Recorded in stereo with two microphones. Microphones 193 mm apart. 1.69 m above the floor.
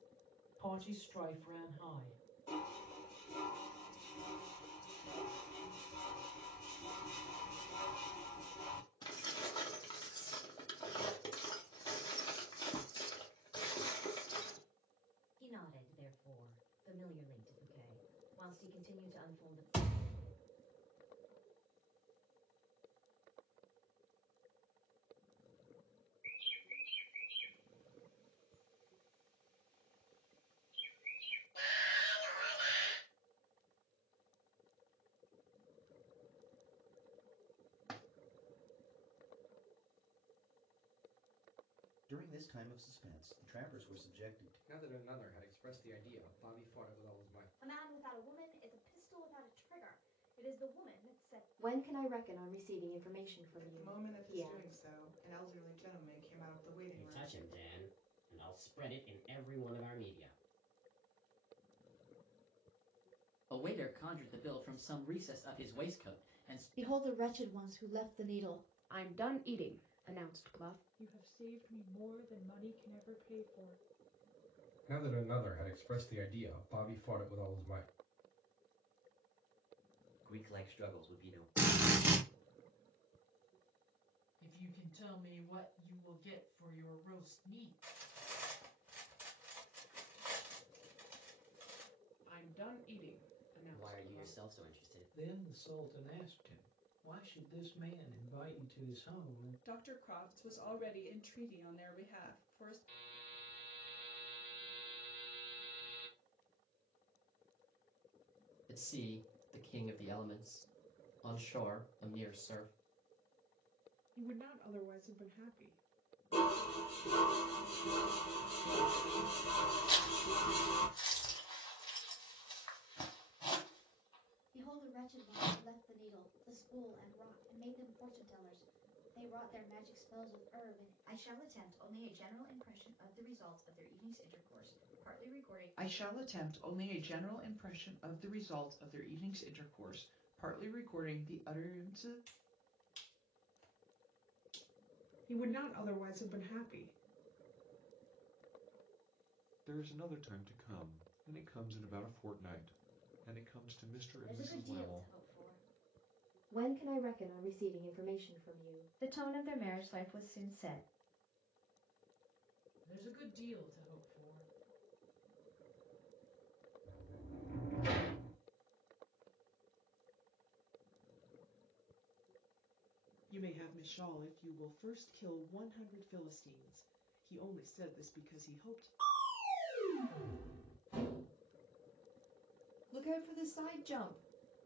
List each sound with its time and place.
0.6 s a woman speaking: 35° left (ahead or behind), 1.5 m
2.5 s dishes clattering: 15° left (ahead or behind), 1.5 m
9.0 s keys jangling: 25° left (ahead or behind), 0.7 m
15.4 s a woman speaking: 35° left (ahead or behind), 1.6 m
19.7 s a thud: 5° right (ahead or behind), 1.2 m
26.2 s a bird: 5° left (ahead or behind), 1.4 m
31.6 s a shout: 60° left (ahead or behind), 1.1 m
37.9 s a splash: centre (ahead or behind), 0.5 m
42.1 s a man speaking: 40° right (ahead or behind), 0.6 m
44.7 s a man speaking: 50° left (ahead or behind), 0.9 m
47.6 s a woman speaking: 30° left (ahead or behind), 1.5 m
51.6 s a woman speaking: 15° right (ahead or behind), 1.0 m
53.6 s a woman speaking: 30° left (ahead or behind), 1.5 m
57.0 s a man speaking: 35° left (ahead or behind), 1.2 m
63.5 s a man speaking: 10° left (ahead or behind), 0.7 m
66.8 s a woman speaking: 40° right (ahead or behind), 0.5 m
68.9 s a woman speaking: 10° right (ahead or behind), 0.6 m
71.0 s a woman speaking: 25° left (ahead or behind), 0.9 m
74.9 s a man speaking: 40° left (ahead or behind), 1.5 m
80.2 s a man speaking: 70° left (ahead or behind), 0.9 m
81.6 s a drill: 10° right (ahead or behind), 0.7 m
84.4 s a woman speaking: 70° left (ahead or behind), 1.4 m
87.8 s cutlery clinking: 10° right (ahead or behind), 0.8 m
92.3 s a woman speaking: 40° left (ahead or behind), 0.8 m
93.7 s a man speaking: 20° right (ahead or behind), 1.0 m
95.1 s a man speaking: 60° left (ahead or behind), 1.4 m
99.7 s a woman speaking: 45° left (ahead or behind), 0.7 m
102.9 s a buzzer: 40° left (ahead or behind), 1.0 m
108.7 s a man speaking: 35° left (ahead or behind), 0.8 m
114.2 s a woman speaking: 50° right (ahead or behind), 0.7 m
116.3 s dishes clattering: 35° left (ahead or behind), 1.0 m
119.9 s a zipper: 25° left (ahead or behind), 0.8 m
124.5 s a woman speaking: 5° left (ahead or behind), 1.3 m
131.1 s a woman speaking: 10° right (ahead or behind), 1.2 m
135.8 s a woman speaking: 5° left (ahead or behind), 0.7 m
142.3 s a finger snap: 40° left (ahead or behind), 1.1 m
145.3 s a woman speaking: 60° left (ahead or behind), 0.8 m
149.7 s a man speaking: 5° right (ahead or behind), 0.6 m
154.2 s a woman speaking: 65° left (ahead or behind), 1.1 m
156.5 s a woman speaking: 35° right (ahead or behind), 0.8 m
159.0 s a woman speaking: 10° left (ahead or behind), 0.9 m
162.8 s a woman speaking: 70° left (ahead or behind), 1.4 m
166.8 s a sliding door: 65° left (ahead or behind), 1.1 m
173.3 s a woman speaking: 70° left (ahead or behind), 0.6 m
179.0 s crushing: 10° right (ahead or behind), 1.6 m
182.9 s a woman speaking: 30° left (ahead or behind), 0.8 m